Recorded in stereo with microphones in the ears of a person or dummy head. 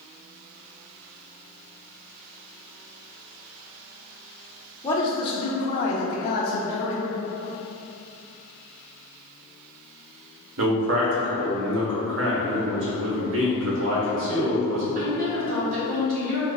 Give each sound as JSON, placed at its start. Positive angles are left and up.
{"t": 4.8, "sound": "a man speaking", "side_deg": 20, "distance_m": 0.8}
{"t": 10.6, "sound": "a man speaking", "side_deg": -70, "distance_m": 0.9}
{"t": 14.9, "sound": "a woman speaking", "side_deg": -45, "distance_m": 0.8}